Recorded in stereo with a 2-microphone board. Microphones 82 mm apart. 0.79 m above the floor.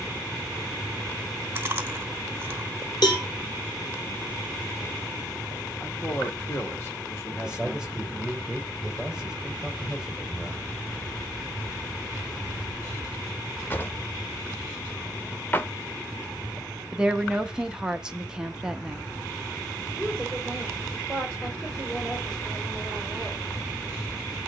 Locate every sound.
1.6 s chewing: 30° right (ahead or behind), 0.8 m
3.0 s a cowbell: 65° left (ahead or behind), 0.8 m
5.8 s a man speaking: 35° left (ahead or behind), 1.8 m
7.3 s a man speaking: 5° right (ahead or behind), 3.5 m
13.7 s a drawer: 25° left (ahead or behind), 0.6 m
16.9 s a woman speaking: 10° right (ahead or behind), 0.7 m
20.0 s a woman speaking: 15° left (ahead or behind), 2.5 m